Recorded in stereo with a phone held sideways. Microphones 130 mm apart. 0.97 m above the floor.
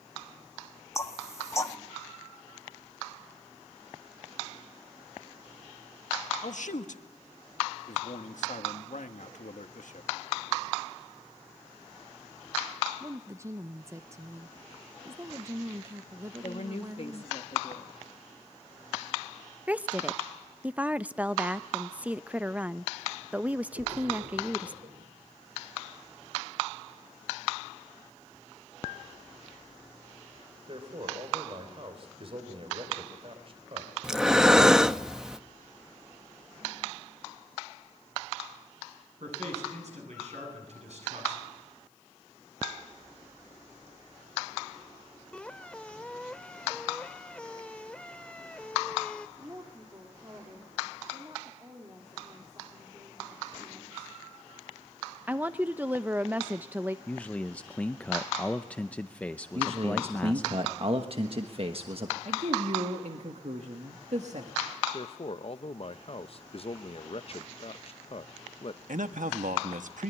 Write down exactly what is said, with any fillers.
I'll shoot! His warning siren rang out to alert Bishop. One of the gentlemen said to me, is there a genuine Catholic liberty? There were new faces at the door. Chris did it. He fired a spell back and see the critter run, but we was too keen after you to... Therefore, although my house is only a wreck of the past crime. Her face instantly sharpened to distrust. I want you to deliver a message to Lake. Usually his clean-cut, olive-tinted face was Usually a polite his clean-cut, olive-tinted face was a... I give you, in conclusion, the same. Therefore, although my house is only a wretched thatched hut, let... Anna Pavlovna's pre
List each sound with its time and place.
0.9 s knocking: 20° left (ahead or behind), 1.1 m
6.4 s a man speaking: 70° left (ahead or behind), 1.5 m
13.0 s a woman speaking: 20° right (ahead or behind), 0.8 m
16.4 s a woman speaking: 50° left (ahead or behind), 2.0 m
19.7 s a woman speaking: 10° right (ahead or behind), 0.6 m
23.8 s a splash: 60° right (ahead or behind), 3 m
30.7 s a man speaking: 45° right (ahead or behind), 3 m
34.0 s breathing: 5° right (ahead or behind), 0.8 m
39.2 s a man speaking: 60° right (ahead or behind), 8.5 m
45.3 s a squeak: 10° left (ahead or behind), 0.7 m
49.4 s a woman speaking: 25° right (ahead or behind), 2.5 m
55.3 s a woman speaking: 15° right (ahead or behind), 0.6 m
57.1 s a man speaking: 10° left (ahead or behind), 0.6 m
59.5 s a man speaking: 50° right (ahead or behind), 1.2 m
62.2 s a man speaking: 60° right (ahead or behind), 1.8 m
64.9 s a man speaking: 50° left (ahead or behind), 0.7 m
68.9 s a man speaking: 80° right, 1.0 m